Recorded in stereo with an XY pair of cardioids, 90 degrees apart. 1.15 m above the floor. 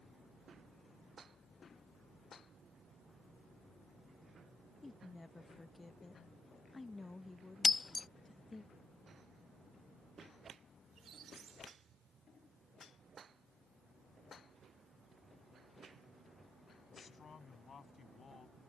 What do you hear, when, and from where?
4.8 s a woman speaking: 25° left
7.6 s breaking glass: 30° left
10.8 s a squeak: 70° right
16.9 s a man speaking: 50° left